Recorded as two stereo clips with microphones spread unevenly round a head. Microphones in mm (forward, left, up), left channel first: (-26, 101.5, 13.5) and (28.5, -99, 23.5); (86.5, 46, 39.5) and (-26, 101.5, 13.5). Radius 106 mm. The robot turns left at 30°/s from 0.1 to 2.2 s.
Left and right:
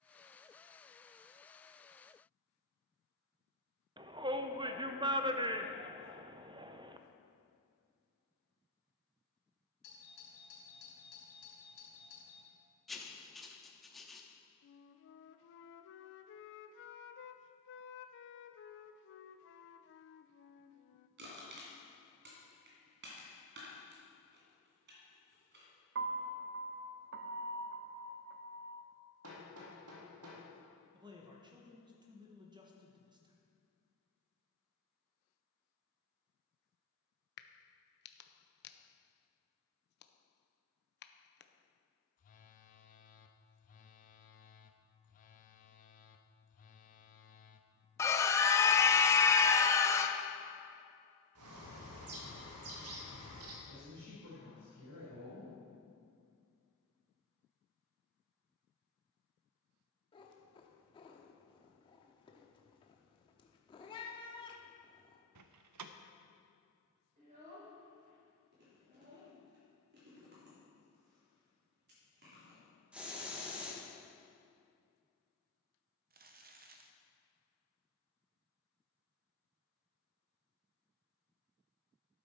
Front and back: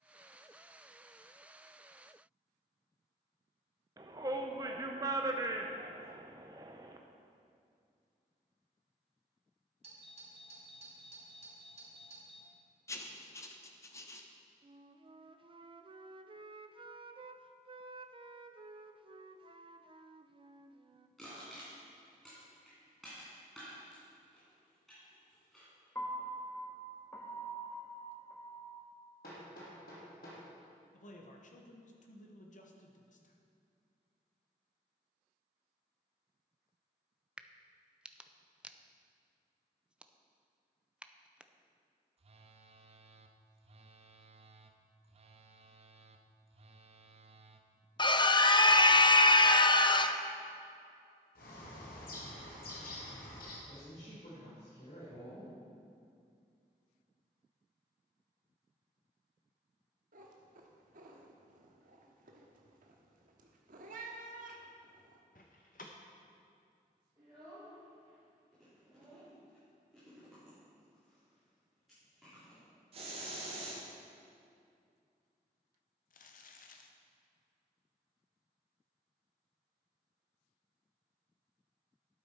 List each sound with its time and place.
4.0 s a shout: 145° right, 0.6 m
9.8 s a doorbell: 120° left, 4.5 m
12.9 s writing: 15° left, 0.8 m
14.6 s a flute: 120° left, 0.6 m
21.2 s crushing: 110° right, 2.5 m
25.9 s a piano: 95° right, 0.5 m
29.2 s hammering: 55° right, 2 m
30.9 s a man speaking: 5° right, 1.3 m
37.4 s a crack: 80° left, 0.7 m
42.2 s a phone buzzing: 135° left, 0.6 m
48.0 s a scream: 30° left, 0.9 m
51.4 s a bird: 55° right, 1.5 m
53.7 s a woman speaking: 60° right, 3.5 m
60.1 s a cat meowing: 170° left, 0.9 m
65.3 s a door slam: 80° right, 0.6 m
67.2 s a child speaking: 130° right, 4.5 m
68.5 s chewing: 120° right, 3.5 m
72.9 s a hiss: 160° right, 1.5 m
76.1 s crumpling: 30° right, 0.9 m